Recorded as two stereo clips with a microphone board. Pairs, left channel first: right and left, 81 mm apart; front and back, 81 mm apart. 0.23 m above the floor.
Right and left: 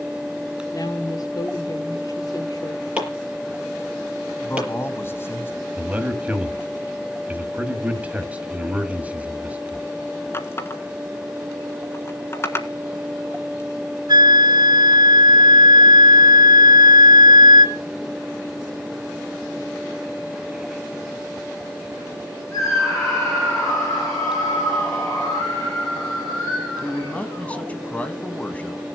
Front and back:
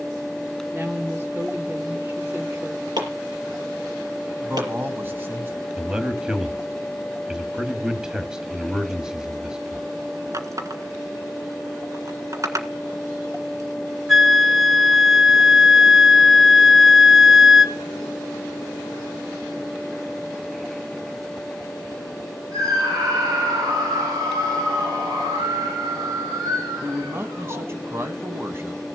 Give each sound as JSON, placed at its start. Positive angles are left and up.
{"t": 0.7, "sound": "a woman speaking", "azimuth_deg": -120, "distance_m": 3.5}
{"t": 3.0, "sound": "chopping", "azimuth_deg": 165, "distance_m": 6.5}
{"t": 4.4, "sound": "a man speaking", "azimuth_deg": -130, "distance_m": 2.0}
{"t": 5.8, "sound": "a man speaking", "azimuth_deg": 115, "distance_m": 1.7}
{"t": 10.3, "sound": "a running tap", "azimuth_deg": -140, "distance_m": 1.7}
{"t": 14.1, "sound": "a flute", "azimuth_deg": 90, "distance_m": 3.0}
{"t": 22.5, "sound": "a scream", "azimuth_deg": -170, "distance_m": 6.0}
{"t": 26.8, "sound": "a man speaking", "azimuth_deg": -150, "distance_m": 1.8}